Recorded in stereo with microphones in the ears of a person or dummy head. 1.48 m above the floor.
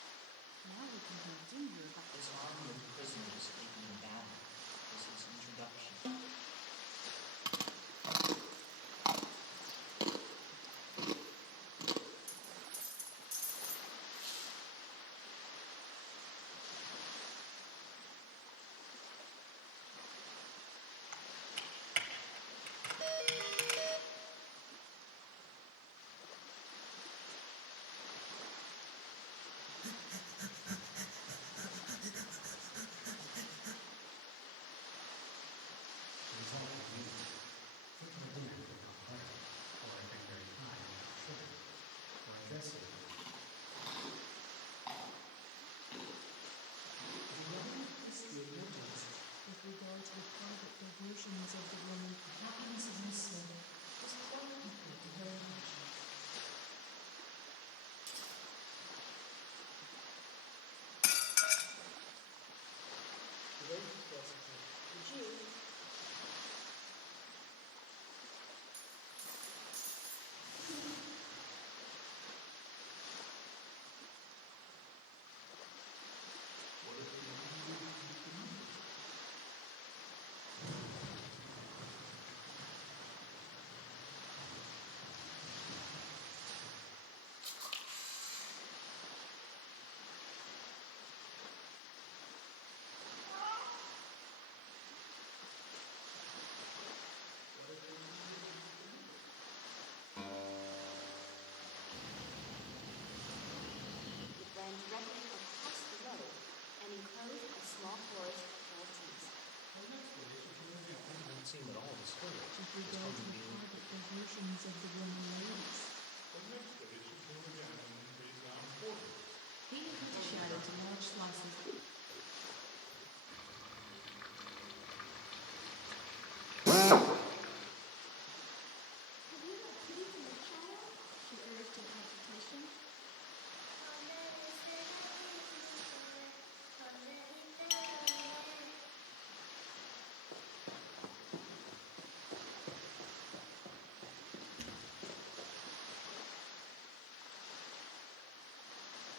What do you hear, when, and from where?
0.6 s a woman speaking: 70° right (ahead or behind), 0.8 m
2.1 s a man speaking: 35° right (ahead or behind), 6 m
6.0 s a snare drum: 30° right (ahead or behind), 1.7 m
7.5 s chewing: 20° right (ahead or behind), 0.9 m
12.3 s a dropped coin: 45° right (ahead or behind), 3.5 m
14.1 s a squeak: 45° right (ahead or behind), 4.5 m
21.1 s typing on a keyboard: 50° right (ahead or behind), 2 m
23.0 s a doorbell: 50° right (ahead or behind), 1.2 m
29.8 s breathing: 70° right (ahead or behind), 1.3 m
36.3 s a man speaking: 85° right, 8 m
43.1 s chewing: 5° right (ahead or behind), 9 m
47.3 s a woman speaking: 55° right (ahead or behind), 4 m
49.5 s a woman speaking: 60° left (ahead or behind), 1.0 m
52.3 s a woman speaking: 50° right (ahead or behind), 6.5 m
58.1 s cutlery clinking: 75° right (ahead or behind), 8.5 m
61.0 s dishes clattering: 50° left (ahead or behind), 1.2 m
63.6 s a man speaking: 15° left (ahead or behind), 4 m
68.7 s a dropped coin: 60° right (ahead or behind), 9.5 m
70.3 s a zipper: 75° right (ahead or behind), 6.5 m
76.8 s a man speaking: 30° right (ahead or behind), 4.5 m
80.6 s a crack: 75° right (ahead or behind), 4 m
87.4 s a camera shutter: 25° right (ahead or behind), 6 m
93.3 s a cat meowing: 40° right (ahead or behind), 1.4 m
97.5 s a man speaking: 80° right, 5 m
100.2 s a guitar: centre (ahead or behind), 6.5 m
101.9 s a bird: 25° right (ahead or behind), 4 m
104.4 s a woman speaking: centre (ahead or behind), 3 m
109.7 s a man speaking: 70° right (ahead or behind), 8.5 m
111.1 s a man speaking: 20° left (ahead or behind), 1.7 m
112.6 s a woman speaking: 75° right (ahead or behind), 1.1 m
116.3 s a man speaking: 35° right (ahead or behind), 6 m
119.7 s a woman speaking: 60° right (ahead or behind), 2 m
121.7 s scissors: 5° left (ahead or behind), 0.9 m
123.3 s boiling: centre (ahead or behind), 4 m
126.7 s a drill: 15° right (ahead or behind), 1.2 m
129.3 s a woman speaking: 20° left (ahead or behind), 3 m
133.8 s singing: 70° right (ahead or behind), 3.5 m
137.7 s a bell: 40° left (ahead or behind), 1.0 m
140.3 s footsteps: 60° right (ahead or behind), 3 m; by 145.5 s 45° right (ahead or behind), 6.5 m
144.6 s a thud: 35° right (ahead or behind), 1.5 m